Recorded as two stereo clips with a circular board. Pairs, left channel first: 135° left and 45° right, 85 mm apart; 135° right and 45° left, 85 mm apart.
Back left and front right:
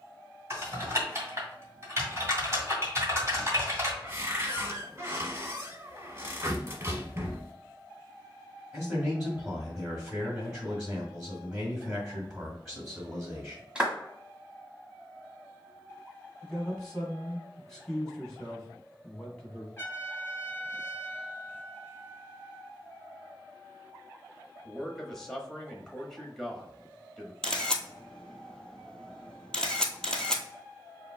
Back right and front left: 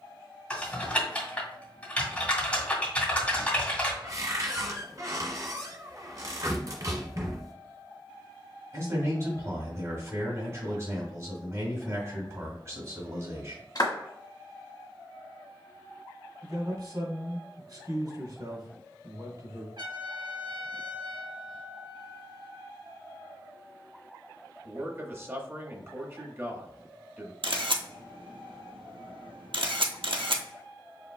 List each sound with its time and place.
0.5 s typing on a keyboard: 70° right, 1.8 m
4.0 s a cupboard door: 10° left, 1.1 m
8.7 s a man speaking: 30° left, 1.7 m
13.8 s a clap: 120° right, 1.2 m
16.4 s a man speaking: 55° left, 2.5 m
19.8 s a trumpet: 70° left, 1.2 m
24.6 s a man speaking: 50° left, 1.0 m
27.4 s a camera shutter: 55° left, 1.1 m